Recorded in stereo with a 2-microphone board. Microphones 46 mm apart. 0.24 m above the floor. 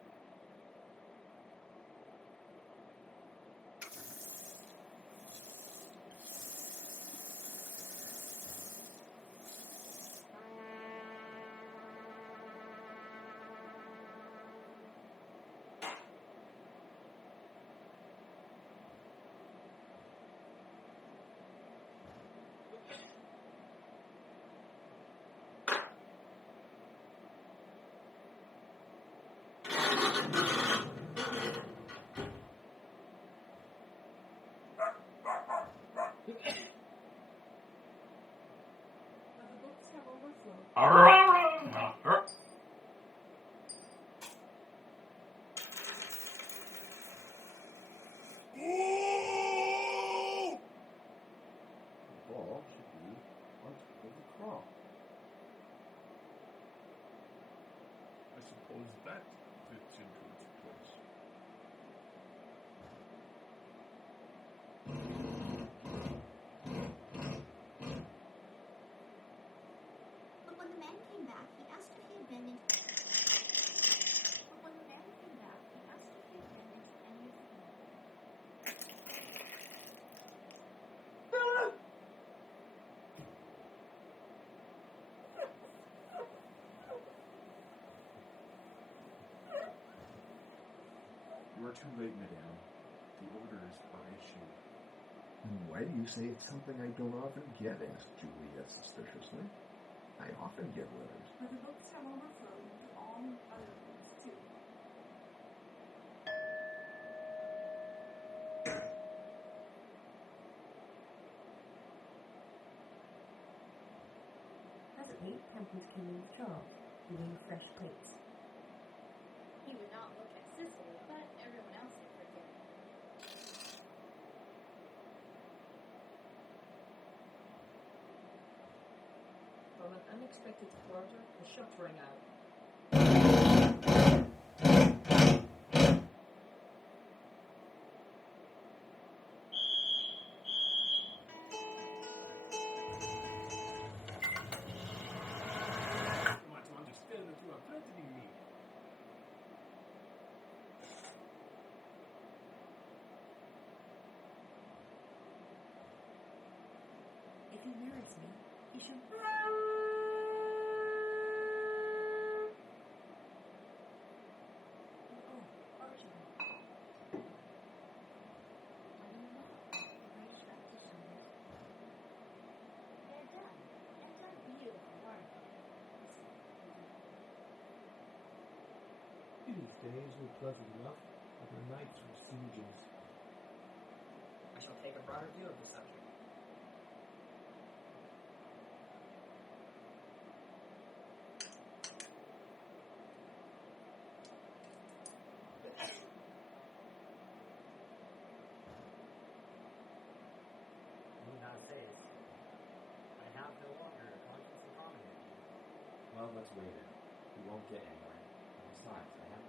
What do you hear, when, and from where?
3.8 s a running tap: 35° right (ahead or behind), 0.9 m
10.3 s a trumpet: 5° right (ahead or behind), 3.5 m
15.8 s a clap: 5° left (ahead or behind), 2.5 m
22.7 s a sneeze: 15° left (ahead or behind), 2.5 m
25.7 s a clap: 15° left (ahead or behind), 2 m
29.6 s a sliding door: 5° right (ahead or behind), 2.0 m
34.8 s a dog barking: 65° left (ahead or behind), 1.0 m
36.3 s a sneeze: 25° right (ahead or behind), 2.5 m
39.4 s a woman speaking: 5° right (ahead or behind), 3 m
40.8 s a dog barking: 30° right (ahead or behind), 0.9 m
42.3 s a dropped coin: 20° right (ahead or behind), 2.5 m
44.2 s chewing: 10° right (ahead or behind), 1.0 m
45.6 s a dropped coin: 85° left, 1.0 m
48.5 s a scream: 15° right (ahead or behind), 1.0 m
52.1 s a man speaking: 15° right (ahead or behind), 4 m
58.3 s a man speaking: 25° right (ahead or behind), 1.4 m
64.8 s a drill: 20° right (ahead or behind), 1.9 m
70.5 s a woman speaking: centre (ahead or behind), 1.2 m
72.7 s crumpling: 45° left (ahead or behind), 0.8 m
74.5 s a woman speaking: 25° left (ahead or behind), 1.0 m
78.6 s crushing: 30° left (ahead or behind), 0.8 m
81.3 s a shout: 10° left (ahead or behind), 1.7 m
83.2 s an explosion: 20° right (ahead or behind), 3 m
85.2 s a squeak: 55° right (ahead or behind), 0.7 m
91.5 s a man speaking: 5° right (ahead or behind), 3.5 m
95.4 s a man speaking: 25° right (ahead or behind), 1.5 m
101.4 s a woman speaking: 35° left (ahead or behind), 1.3 m
106.3 s a clink: centre (ahead or behind), 2 m
108.7 s a gunshot: 90° left, 0.6 m
115.0 s a woman speaking: 45° left (ahead or behind), 1.4 m
119.7 s a woman speaking: 10° left (ahead or behind), 1.9 m
123.2 s tearing paper: 15° right (ahead or behind), 0.8 m
129.8 s a woman speaking: 5° right (ahead or behind), 2.5 m
132.9 s a drill: 5° left (ahead or behind), 0.7 m
139.5 s a fire alarm: centre (ahead or behind), 3 m
141.3 s a guitar: 10° right (ahead or behind), 2 m
142.9 s a microwave: 20° right (ahead or behind), 1.0 m
146.4 s a man speaking: 15° right (ahead or behind), 1.8 m
150.8 s cutlery clinking: 20° right (ahead or behind), 2.0 m
157.5 s a woman speaking: 35° right (ahead or behind), 1.2 m
159.1 s a flute: 40° right (ahead or behind), 1.4 m
165.1 s a woman speaking: 20° left (ahead or behind), 1.0 m
166.4 s a clink: 20° right (ahead or behind), 1.1 m
169.0 s a woman speaking: 20° left (ahead or behind), 2.0 m
173.1 s a woman speaking: 10° right (ahead or behind), 4 m
179.5 s a man speaking: 5° right (ahead or behind), 3 m
184.6 s a man speaking: 10° left (ahead or behind), 2 m
191.4 s crushing: 10° right (ahead or behind), 1.5 m
195.6 s a sneeze: 10° left (ahead or behind), 2.5 m
201.2 s a man speaking: 45° left (ahead or behind), 1.4 m
206.1 s a man speaking: centre (ahead or behind), 3.5 m